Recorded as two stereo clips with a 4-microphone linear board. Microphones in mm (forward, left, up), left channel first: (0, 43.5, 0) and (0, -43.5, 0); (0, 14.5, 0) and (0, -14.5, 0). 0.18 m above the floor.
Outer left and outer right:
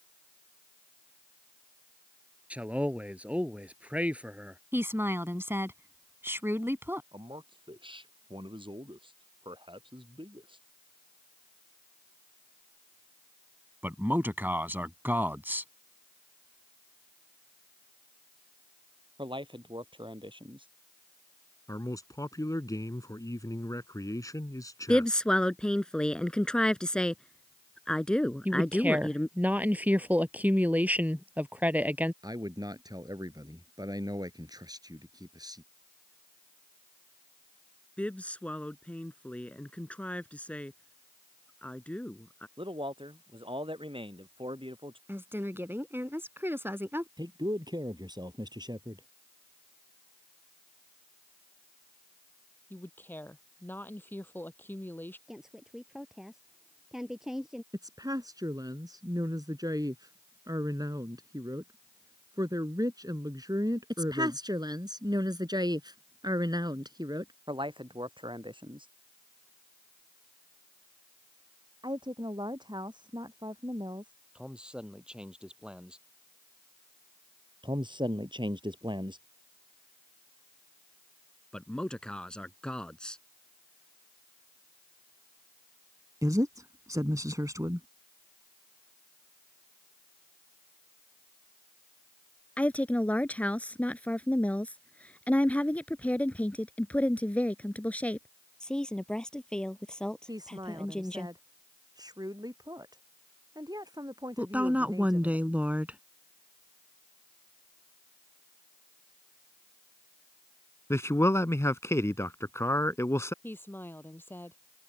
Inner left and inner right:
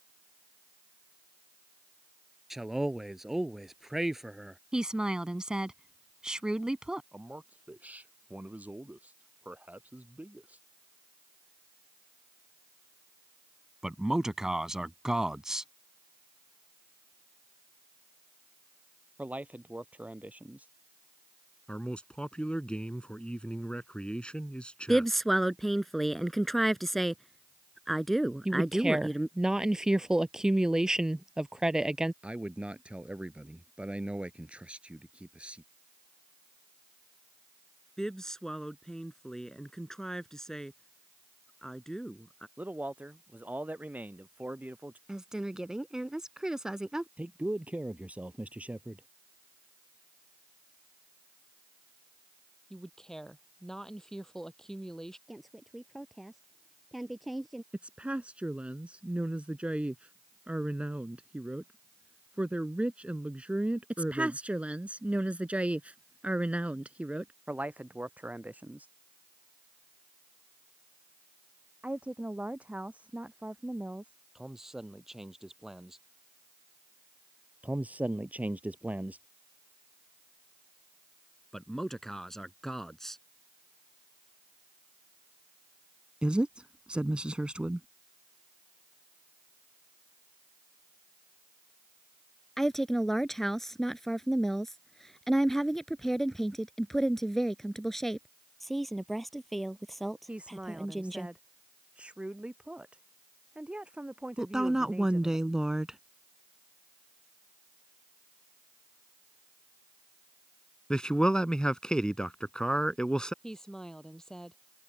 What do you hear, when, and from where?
2.5 s a man speaking: 15° right (ahead or behind)
4.7 s a woman speaking: 25° right (ahead or behind)
7.1 s a man speaking: 75° right (ahead or behind)
13.8 s a man speaking: 25° right (ahead or behind)
19.2 s a man speaking: 70° right (ahead or behind)
21.7 s a man speaking: 40° left (ahead or behind)
24.9 s a woman speaking: 10° left (ahead or behind)
28.4 s a woman speaking: 20° right (ahead or behind)
32.2 s a man speaking: 50° right (ahead or behind)
38.0 s a woman speaking: 15° left (ahead or behind)
42.6 s a man speaking: 85° right
45.1 s a woman speaking: 25° right (ahead or behind)
47.2 s a man speaking: 55° right (ahead or behind)
52.7 s a woman speaking: 20° left (ahead or behind)
55.3 s a woman speaking: 5° right (ahead or behind)
57.7 s a woman speaking: 50° right (ahead or behind)
63.9 s a woman speaking: 55° right (ahead or behind)
67.5 s a man speaking: 70° right (ahead or behind)
71.8 s a woman speaking: 60° right (ahead or behind)
74.3 s a man speaking: 10° right (ahead or behind)
77.6 s a man speaking: 65° right (ahead or behind)
81.5 s a man speaking: 10° left (ahead or behind)
86.2 s a man speaking: 40° right (ahead or behind)
92.6 s a woman speaking: 15° left (ahead or behind)
98.6 s a woman speaking: 10° left (ahead or behind)
100.3 s a woman speaking: 50° right (ahead or behind)
104.4 s a woman speaking: 15° right (ahead or behind)
110.9 s a man speaking: 30° left (ahead or behind)
113.4 s a woman speaking: 25° left (ahead or behind)